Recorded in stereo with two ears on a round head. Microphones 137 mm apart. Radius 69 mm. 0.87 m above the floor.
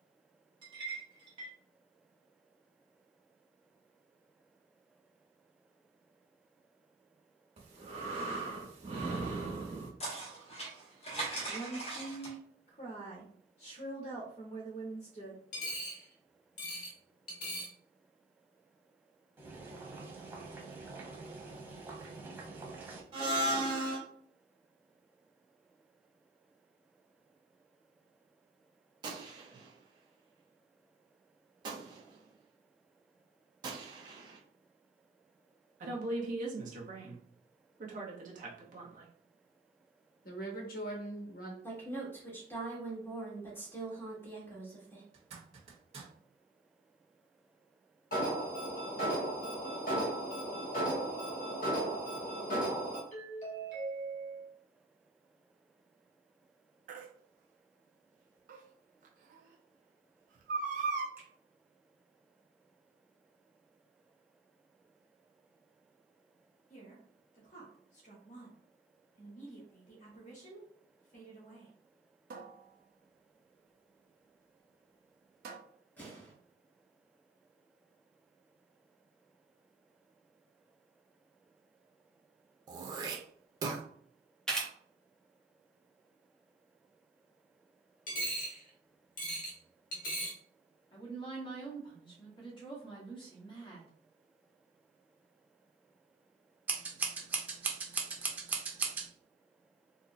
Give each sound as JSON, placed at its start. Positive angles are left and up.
{"t": 0.6, "sound": "a clink", "side_deg": -35, "distance_m": 1.3}
{"t": 7.6, "sound": "breathing", "side_deg": -40, "distance_m": 1.2}
{"t": 10.0, "sound": "knocking", "side_deg": 40, "distance_m": 1.3}
{"t": 11.5, "sound": "a woman speaking", "side_deg": 35, "distance_m": 0.7}
{"t": 15.5, "sound": "a dropped coin", "side_deg": 55, "distance_m": 1.2}
{"t": 19.4, "sound": "boiling", "side_deg": -15, "distance_m": 0.7}
{"t": 23.1, "sound": "a blender", "side_deg": -30, "distance_m": 1.3}
{"t": 29.0, "sound": "a gunshot", "side_deg": -30, "distance_m": 0.8}
{"t": 35.8, "sound": "a woman speaking", "side_deg": -55, "distance_m": 1.1}
{"t": 40.2, "sound": "a woman speaking", "side_deg": 65, "distance_m": 1.0}
{"t": 41.6, "sound": "a woman speaking", "side_deg": 15, "distance_m": 1.9}
{"t": 45.1, "sound": "a zipper", "side_deg": -40, "distance_m": 1.4}
{"t": 48.1, "sound": "an alarm", "side_deg": 60, "distance_m": 1.5}
{"t": 53.1, "sound": "a doorbell", "side_deg": 50, "distance_m": 1.3}
{"t": 56.9, "sound": "a baby crying", "side_deg": -55, "distance_m": 0.7}
{"t": 61.2, "sound": "a finger snap", "side_deg": -10, "distance_m": 1.9}
{"t": 66.7, "sound": "a woman speaking", "side_deg": 55, "distance_m": 1.4}
{"t": 72.3, "sound": "a cupboard door", "side_deg": -60, "distance_m": 0.6}
{"t": 76.0, "sound": "an explosion", "side_deg": 10, "distance_m": 1.9}
{"t": 82.7, "sound": "throat clearing", "side_deg": -25, "distance_m": 0.6}
{"t": 84.5, "sound": "a camera shutter", "side_deg": 5, "distance_m": 1.2}
{"t": 88.1, "sound": "a dropped coin", "side_deg": 65, "distance_m": 1.1}
{"t": 90.9, "sound": "a woman speaking", "side_deg": 35, "distance_m": 1.4}
{"t": 96.7, "sound": "scissors", "side_deg": -10, "distance_m": 0.5}